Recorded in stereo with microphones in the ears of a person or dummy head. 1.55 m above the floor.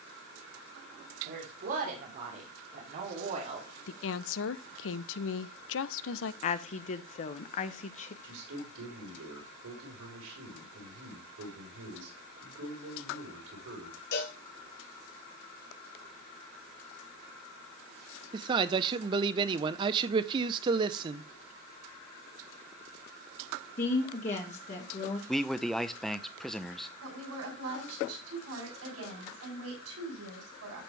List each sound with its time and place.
1.2 s a woman speaking: 55° right (ahead or behind), 3.5 m; by 3.7 s 40° right (ahead or behind), 2.5 m
3.9 s a woman speaking: 70° left (ahead or behind), 0.7 m
6.4 s a woman speaking: 45° left (ahead or behind), 0.9 m
8.2 s a man speaking: 85° right, 4.5 m
14.1 s a cowbell: 80° left, 4 m
18.3 s a man speaking: 30° right (ahead or behind), 0.7 m
23.8 s a woman speaking: 40° left (ahead or behind), 1.9 m
25.3 s a man speaking: centre (ahead or behind), 0.7 m
27.0 s a woman speaking: 85° right, 7 m